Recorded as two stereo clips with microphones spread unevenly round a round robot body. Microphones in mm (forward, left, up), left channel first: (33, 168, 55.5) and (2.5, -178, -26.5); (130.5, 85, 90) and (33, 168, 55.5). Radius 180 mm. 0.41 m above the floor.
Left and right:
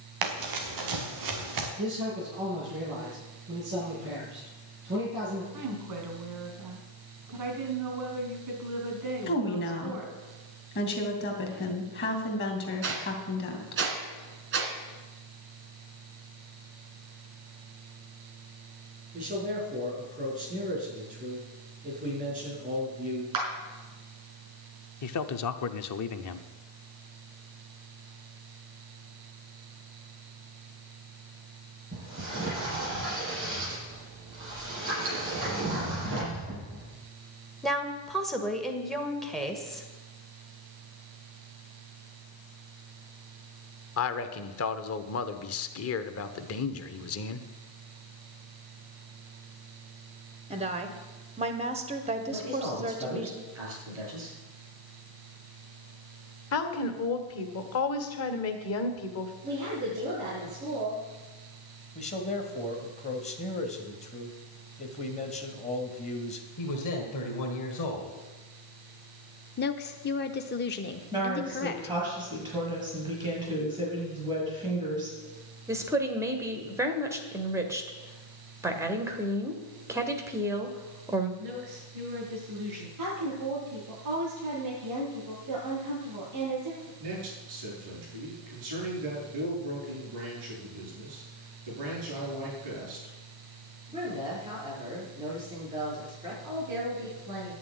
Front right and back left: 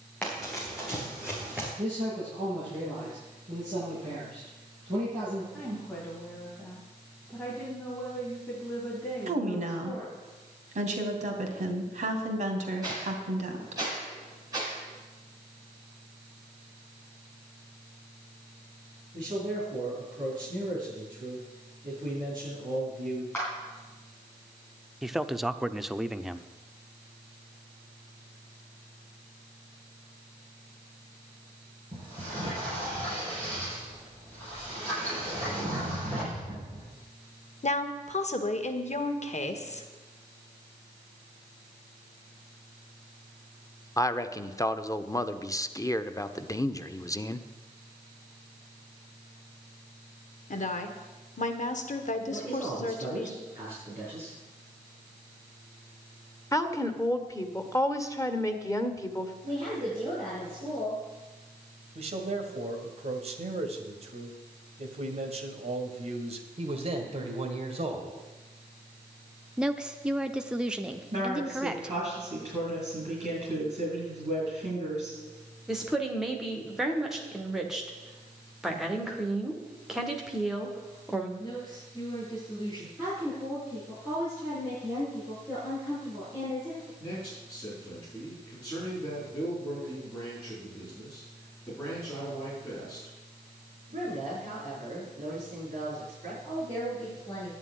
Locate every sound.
0.2 s running footsteps: 125° right, 3.5 m; by 1.7 s 135° right, 3.5 m
1.8 s a man speaking: 155° right, 8.5 m
5.5 s a woman speaking: 130° right, 3.5 m
9.3 s a woman speaking: 150° left, 3 m
12.8 s a whoosh: 150° right, 2 m
19.1 s a man speaking: 160° right, 4.5 m
23.3 s a clap: 125° right, 4.5 m
25.0 s a man speaking: 80° left, 0.8 m
31.9 s a sliding door: 155° right, 7 m
37.6 s a woman speaking: 15° right, 1.7 m
44.0 s a man speaking: 35° left, 1.0 m
50.5 s a woman speaking: 40° right, 1.6 m
52.3 s a man speaking: 145° right, 8 m
56.5 s a woman speaking: 35° left, 1.8 m
59.4 s a woman speaking: 165° right, 7 m
62.0 s a man speaking: 160° left, 1.9 m
66.6 s a man speaking: 130° left, 2 m
69.6 s a woman speaking: 135° left, 0.7 m
71.1 s a woman speaking: 170° right, 7.5 m
75.7 s a woman speaking: 155° right, 1.7 m
81.4 s a woman speaking: 115° right, 7.5 m
83.0 s a woman speaking: 135° right, 8.5 m
87.0 s a man speaking: 125° right, 7 m
93.9 s a woman speaking: 175° right, 6 m
96.4 s a woman speaking: 125° right, 5 m